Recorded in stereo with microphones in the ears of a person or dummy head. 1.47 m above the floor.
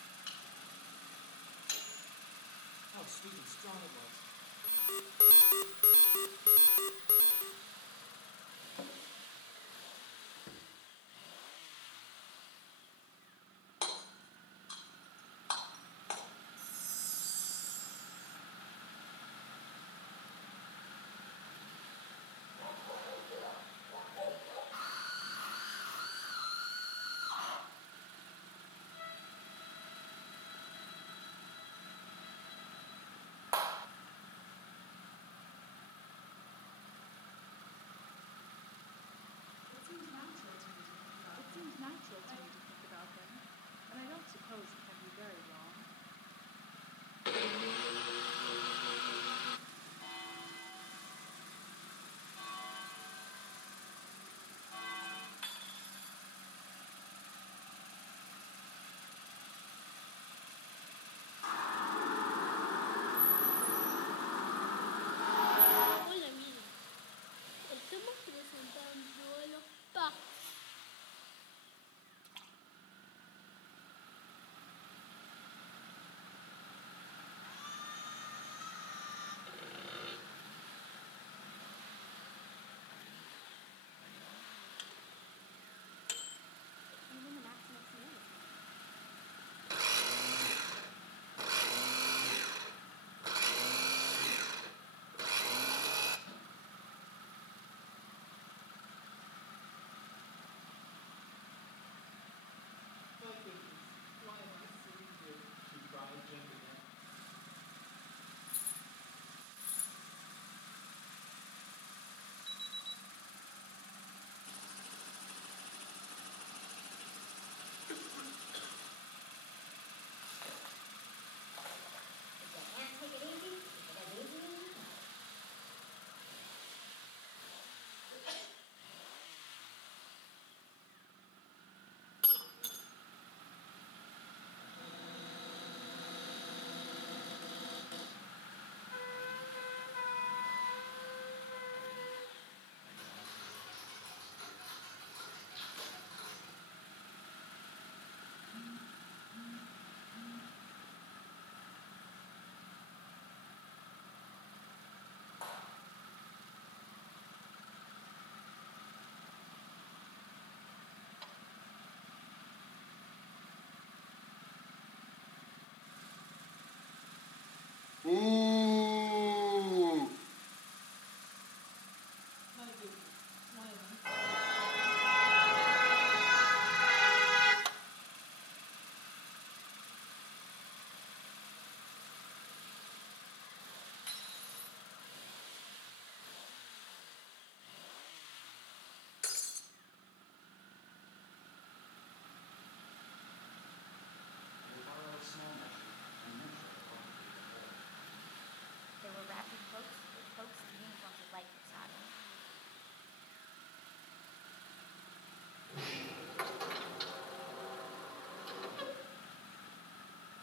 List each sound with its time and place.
0.3 s a microwave: 85° left, 6.5 m
2.9 s a man speaking: 50° left (ahead or behind), 2.5 m
4.6 s an alarm: 15° left (ahead or behind), 0.6 m
8.8 s a drawer: 60° left (ahead or behind), 2 m
13.8 s hammering: 35° left (ahead or behind), 2.5 m
16.6 s a chime: 30° right (ahead or behind), 1.2 m
22.6 s a dog barking: 45° left (ahead or behind), 8 m
24.7 s a scream: 60° left (ahead or behind), 10 m
28.9 s a violin: 65° left (ahead or behind), 3.5 m
33.5 s a clap: 15° right (ahead or behind), 0.6 m
39.7 s a woman speaking: 80° left, 7 m
41.4 s a woman speaking: 15° right (ahead or behind), 0.7 m
47.2 s a blender: 55° left (ahead or behind), 0.9 m
49.7 s a bell: 50° left (ahead or behind), 3.5 m
55.4 s cutlery clinking: 5° left (ahead or behind), 3 m
61.4 s a siren: 60° left (ahead or behind), 4.5 m; by 66.0 s 85° left, 10.5 m
66.0 s a child speaking: 70° left (ahead or behind), 0.7 m
70.3 s writing: 35° left (ahead or behind), 7 m
72.2 s a splash: 5° right (ahead or behind), 3.5 m
77.4 s a shout: 80° left, 8.5 m
79.5 s sawing: 5° left (ahead or behind), 3 m
84.8 s a microwave: 35° left (ahead or behind), 0.8 m
86.9 s a woman speaking: 15° right (ahead or behind), 0.8 m
89.7 s a blender: 20° right (ahead or behind), 0.8 m
96.3 s a snare drum: 80° left, 6.5 m
103.2 s a man speaking: 25° left (ahead or behind), 6 m
108.5 s keys jangling: 35° left (ahead or behind), 1.0 m
112.5 s an alarm clock: 10° left (ahead or behind), 2 m
114.5 s typing on a keyboard: 40° left (ahead or behind), 6.5 m
117.9 s a cough: 60° left (ahead or behind), 3.5 m
120.2 s footsteps: 10° left (ahead or behind), 8.5 m; by 123.4 s 20° left (ahead or behind), 9 m
122.4 s a woman speaking: 15° left (ahead or behind), 6 m
128.1 s a sneeze: 85° left, 7.5 m
132.2 s breaking glass: centre (ahead or behind), 3.5 m
134.6 s a cupboard door: 50° left (ahead or behind), 9 m
138.9 s a flute: 55° left (ahead or behind), 2.0 m
143.0 s ticking: 20° left (ahead or behind), 6.5 m
145.5 s tape being pulled: 5° left (ahead or behind), 5.5 m
148.5 s a phone buzzing: 10° right (ahead or behind), 4.5 m
155.4 s a clap: 25° left (ahead or behind), 3 m
161.2 s a clap: 5° right (ahead or behind), 4 m
168.0 s a shout: 10° left (ahead or behind), 1.0 m
172.5 s a man speaking: 5° left (ahead or behind), 8.5 m
174.1 s a car horn: centre (ahead or behind), 2.5 m
177.7 s a clap: 30° right (ahead or behind), 0.5 m
184.1 s cutlery clinking: 40° left (ahead or behind), 4.5 m
189.2 s breaking glass: 50° left (ahead or behind), 2 m
194.6 s a man speaking: 85° left, 5 m
199.0 s a woman speaking: 10° right (ahead or behind), 1.6 m
205.7 s a sliding door: centre (ahead or behind), 3 m